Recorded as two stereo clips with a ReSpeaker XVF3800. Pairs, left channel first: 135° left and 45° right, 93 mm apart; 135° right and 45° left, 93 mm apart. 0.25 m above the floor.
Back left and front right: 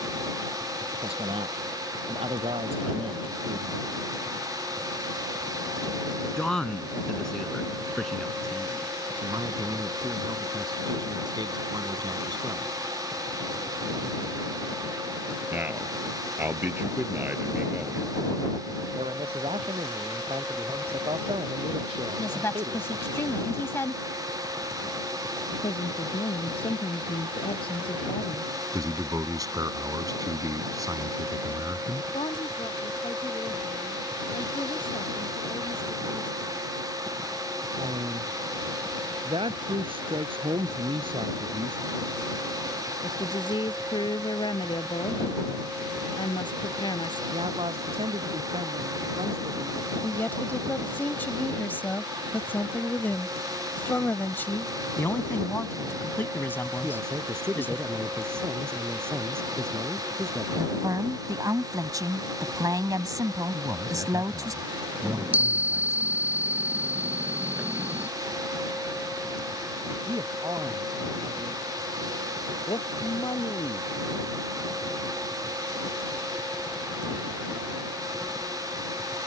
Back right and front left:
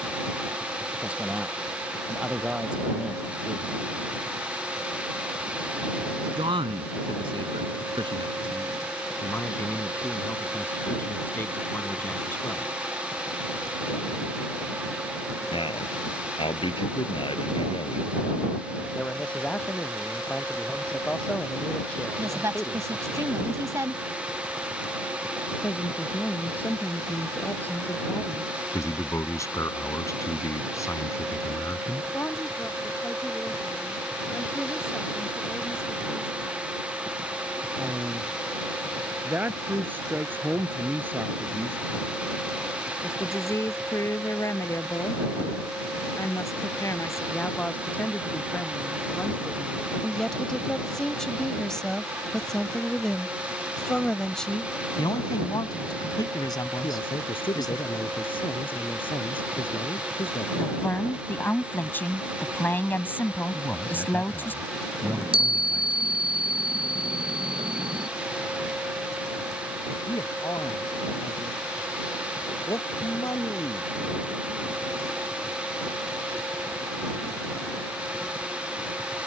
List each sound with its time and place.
1.0 s a man speaking: 35° right
6.4 s a man speaking: 50° left
9.2 s a man speaking: 70° right
15.5 s a man speaking: 115° right
18.9 s a man speaking: 55° right
22.2 s a woman speaking: 85° left
25.6 s a woman speaking: 155° left
28.7 s a man speaking: 85° right
32.1 s a woman speaking: 160° left
37.8 s a man speaking: 25° right
43.0 s a woman speaking: 165° left
47.3 s a woman speaking: 60° right
50.0 s a woman speaking: 155° left
55.0 s a man speaking: 160° right
56.8 s a man speaking: 110° right
60.6 s a woman speaking: 75° right
63.5 s a man speaking: 70° right
65.0 s a chime: 25° left
70.0 s a man speaking: 90° right
72.7 s a man speaking: 175° left